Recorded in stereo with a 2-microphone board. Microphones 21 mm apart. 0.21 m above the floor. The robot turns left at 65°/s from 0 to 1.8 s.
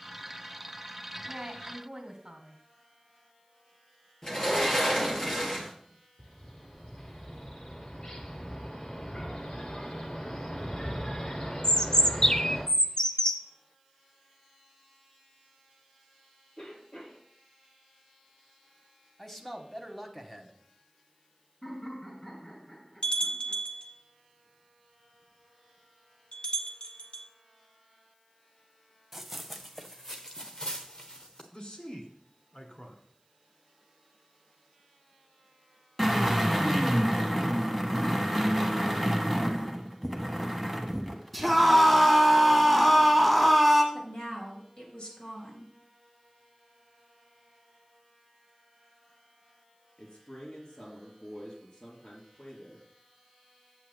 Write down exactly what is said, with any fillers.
Alright, I'm going with Father. I smell better luck ahead. The sea, I cried. But now it was gone. In spring and summer, boys would sometimes play there.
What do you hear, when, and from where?
1.3 s a woman speaking: 45° right, 1.7 m; by 2.6 s 80° right, 1.7 m
4.2 s a sliding door: 30° left (ahead or behind), 2 m
6.2 s a bird: 50° left (ahead or behind), 1.9 m
11.6 s a bird: 35° left (ahead or behind), 0.5 m
16.6 s a cough: 75° left (ahead or behind), 5 m
19.2 s a man speaking: 15° left (ahead or behind), 1.2 m
21.6 s laughter: 25° left (ahead or behind), 1.7 m
23.0 s a bell: 55° left (ahead or behind), 1.5 m
29.1 s running footsteps: 10° right (ahead or behind), 0.9 m; by 31.4 s 50° left (ahead or behind), 1.6 m
31.5 s a man speaking: 50° left (ahead or behind), 2 m
36.0 s a drill: 10° left (ahead or behind), 1.4 m
41.3 s a scream: 10° left (ahead or behind), 1.4 m
43.9 s a woman speaking: 55° left (ahead or behind), 3.5 m
50.0 s a man speaking: 45° left (ahead or behind), 4 m